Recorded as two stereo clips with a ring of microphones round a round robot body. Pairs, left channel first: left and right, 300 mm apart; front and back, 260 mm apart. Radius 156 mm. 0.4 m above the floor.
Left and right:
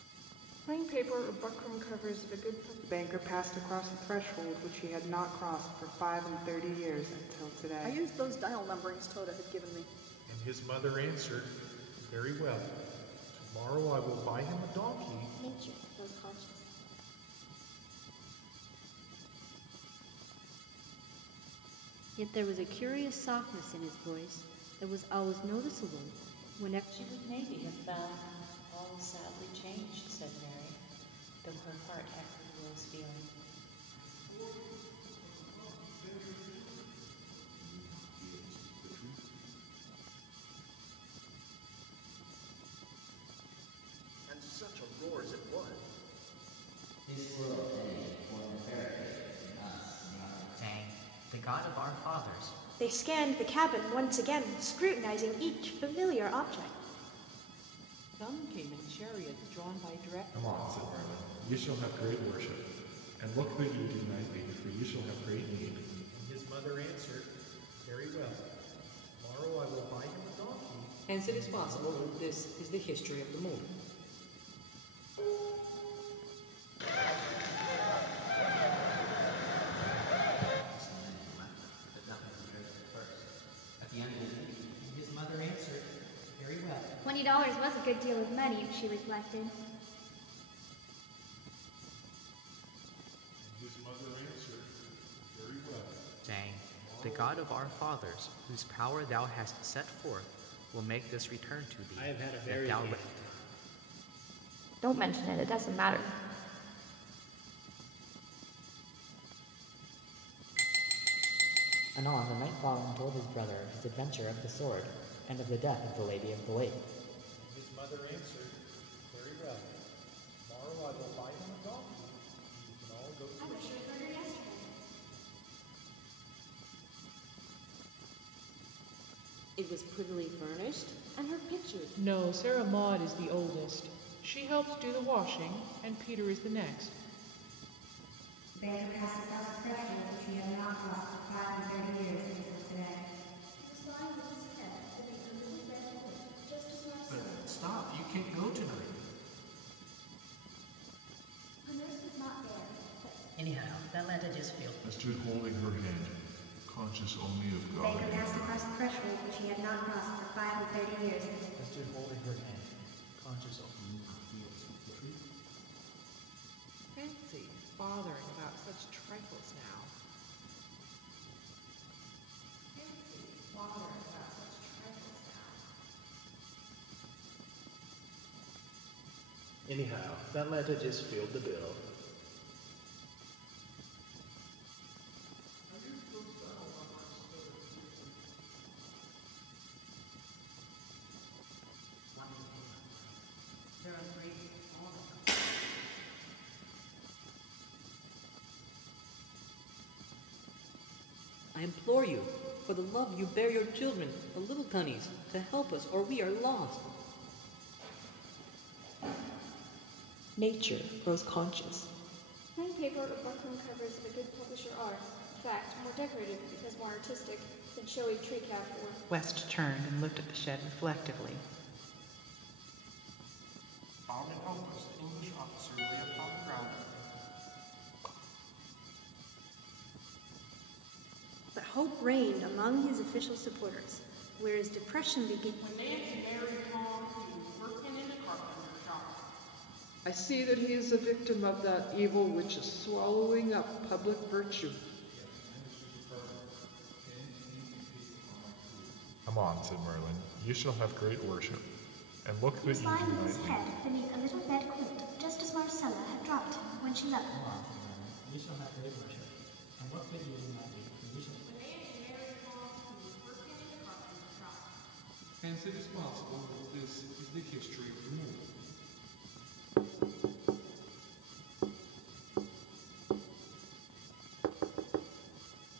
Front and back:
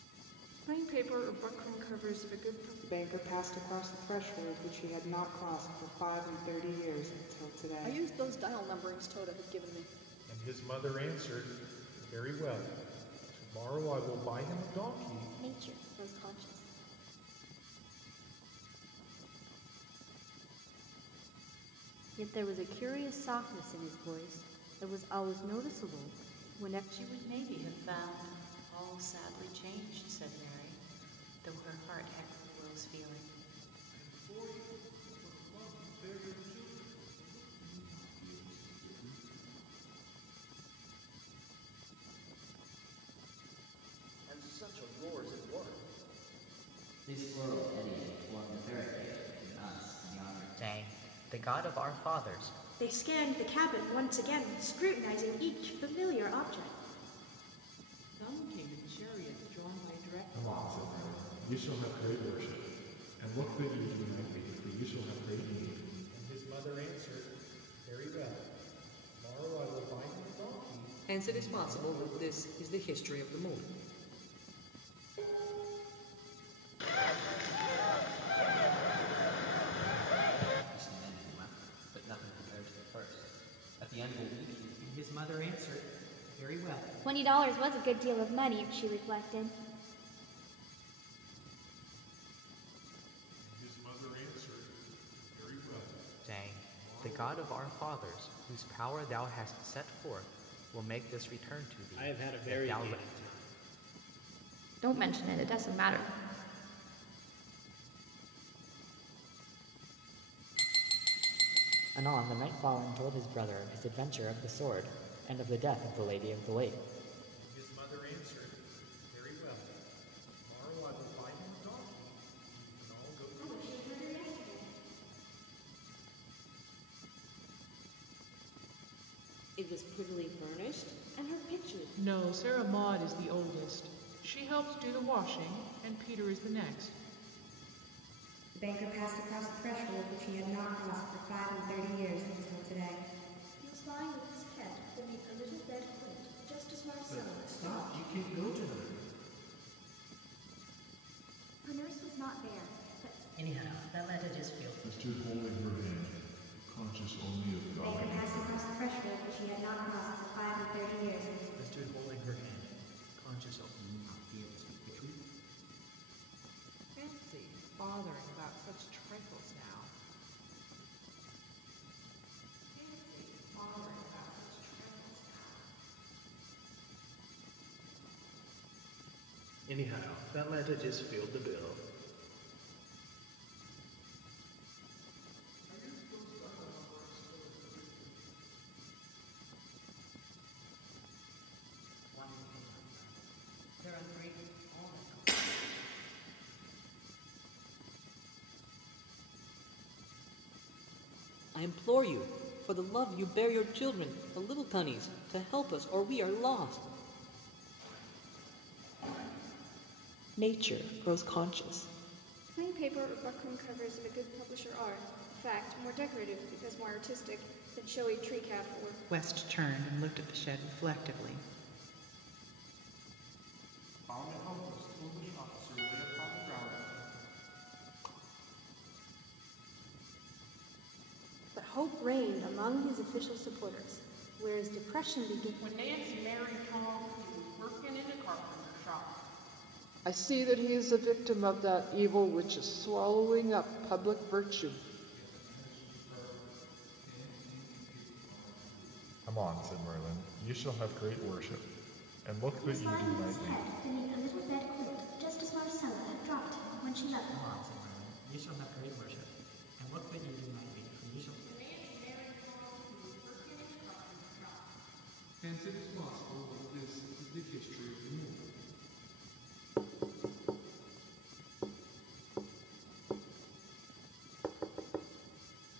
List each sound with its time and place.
0.7 s a woman speaking: 175° left, 1.3 m
2.8 s a woman speaking: 15° right, 1.4 m
7.8 s a woman speaking: 160° right, 0.9 m
10.3 s a man speaking: 85° right, 2.0 m
15.4 s a woman speaking: 140° left, 1.2 m
22.2 s a woman speaking: 110° right, 0.9 m
26.9 s a woman speaking: 155° left, 2 m
33.9 s a man speaking: 95° left, 8.5 m
37.6 s a man speaking: 30° right, 8 m
44.3 s a man speaking: 115° right, 2 m
47.1 s a man speaking: 100° left, 4.5 m
50.6 s a man speaking: 85° left, 1.8 m
52.8 s a woman speaking: straight ahead, 1.1 m
58.2 s a woman speaking: straight ahead, 1.6 m
60.3 s a man speaking: 45° right, 5.5 m
66.1 s a man speaking: 120° right, 2.5 m
71.1 s a man speaking: 35° left, 1.6 m
75.2 s dishes clattering: 55° left, 7.5 m
76.8 s a bird: 40° left, 0.8 m
80.7 s a man speaking: 110° left, 2.5 m
84.8 s a man speaking: 100° left, 4 m
87.0 s a woman speaking: 125° left, 1.1 m
93.4 s a man speaking: 20° left, 3 m
96.2 s a man speaking: 85° right, 0.9 m
102.0 s a man speaking: 45° left, 1.0 m
104.8 s a woman speaking: 170° right, 1.1 m
110.6 s tapping: 25° right, 1.4 m
112.0 s a man speaking: 140° left, 1.2 m
117.4 s a man speaking: 20° left, 2.5 m
123.4 s a woman speaking: 80° right, 5 m
129.6 s a woman speaking: 30° right, 1.2 m
132.0 s a woman speaking: 150° right, 1.3 m
138.6 s a woman speaking: 125° left, 7 m
143.6 s a woman speaking: 90° left, 6.5 m
147.1 s a man speaking: 65° right, 4 m
151.7 s a woman speaking: 85° left, 4 m
153.4 s a man speaking: 130° right, 2.5 m
154.8 s a man speaking: 70° right, 4 m
157.8 s a woman speaking: 40° right, 5.5 m
161.6 s a man speaking: 165° left, 2 m
163.8 s a man speaking: 135° left, 4 m
167.0 s a woman speaking: 135° right, 1.3 m
172.8 s a woman speaking: 30° left, 9 m
179.7 s a man speaking: 160° right, 1.4 m
185.7 s a woman speaking: 50° left, 7 m
192.1 s a man speaking: 45° left, 3 m
195.3 s breaking glass: 60° left, 5 m
201.6 s a man speaking: 50° left, 0.9 m
207.8 s a drawer: 5° right, 7.5 m
210.4 s a woman speaking: 40° left, 0.9 m
212.6 s a woman speaking: 150° left, 1.7 m
219.1 s a woman speaking: 175° left, 1.4 m
224.1 s a man speaking: 85° right, 3.5 m
225.8 s a piano: 125° left, 3.5 m
228.0 s a whoosh: 5° left, 1.1 m
231.6 s a woman speaking: 115° right, 1.2 m
235.6 s a woman speaking: 140° left, 2.5 m
240.1 s a woman speaking: 115° left, 1.0 m
245.1 s a man speaking: 10° right, 8 m
249.3 s a man speaking: 90° right, 1.4 m
252.6 s a woman speaking: 50° right, 3.5 m
257.3 s a man speaking: 160° left, 2.5 m
261.4 s a woman speaking: 50° left, 4 m
265.4 s a man speaking: 55° right, 5.5 m
269.8 s knocking: 90° right, 0.5 m